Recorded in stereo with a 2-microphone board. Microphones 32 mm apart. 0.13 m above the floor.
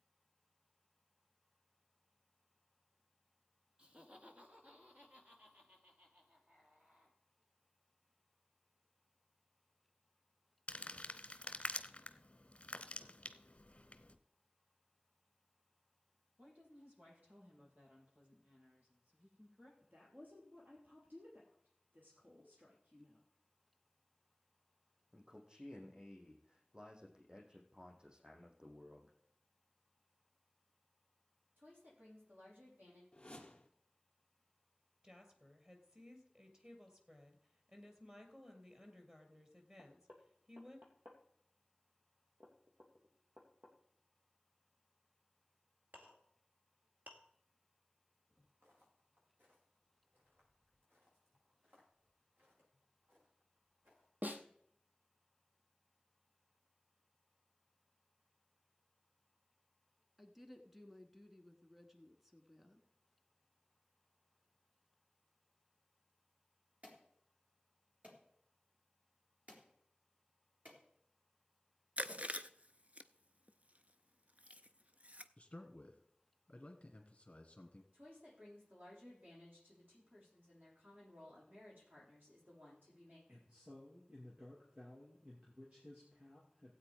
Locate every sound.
3.8 s laughter: 30° right (ahead or behind), 1.2 m; by 7.2 s 60° right (ahead or behind), 3.5 m
10.7 s crumpling: 35° left (ahead or behind), 0.8 m
16.4 s a woman speaking: 55° right (ahead or behind), 5.5 m
19.8 s a woman speaking: 65° right (ahead or behind), 3 m
25.1 s a man speaking: 25° right (ahead or behind), 5.5 m
31.6 s a woman speaking: 70° right (ahead or behind), 5.5 m
33.1 s a whoosh: 25° left (ahead or behind), 1.3 m
35.0 s a woman speaking: 30° right (ahead or behind), 2.5 m
39.8 s knocking: 65° right (ahead or behind), 2.5 m
45.9 s a clink: 55° right (ahead or behind), 2.0 m
48.3 s footsteps: 85° right, 5.5 m; by 54.1 s 80° right, 9.5 m
54.2 s a snare drum: 60° right (ahead or behind), 1.1 m
60.2 s a woman speaking: 10° right (ahead or behind), 1.1 m
66.8 s an alarm: 45° right (ahead or behind), 3.5 m
72.0 s chewing: 45° right (ahead or behind), 0.5 m
75.4 s a man speaking: 30° left (ahead or behind), 1.9 m
77.9 s a woman speaking: 65° right (ahead or behind), 7.5 m
83.3 s a man speaking: 45° right (ahead or behind), 2.5 m